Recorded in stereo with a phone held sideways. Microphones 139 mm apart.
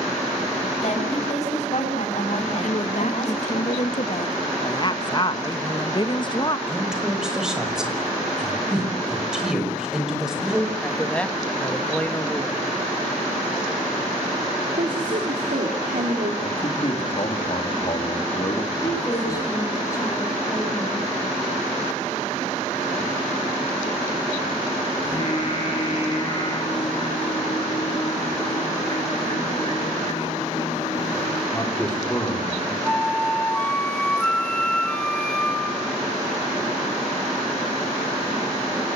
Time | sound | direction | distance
0.8 | a woman speaking | 55° left (ahead or behind) | 8 m
2.6 | a woman speaking | 60° left (ahead or behind) | 1.6 m
4.6 | a woman speaking | 35° left (ahead or behind) | 1.1 m
6.7 | a woman speaking | 5° right (ahead or behind) | 5.5 m
10.8 | a man speaking | 10° left (ahead or behind) | 1.8 m
14.8 | a woman speaking | 75° right (ahead or behind) | 4 m
16.4 | a man speaking | 45° left (ahead or behind) | 3 m
18.8 | a woman speaking | 25° left (ahead or behind) | 8.5 m
25.0 | singing | 35° left (ahead or behind) | 8.5 m
31.5 | a man speaking | 15° left (ahead or behind) | 4.5 m
32.8 | a flute | 10° left (ahead or behind) | 2.5 m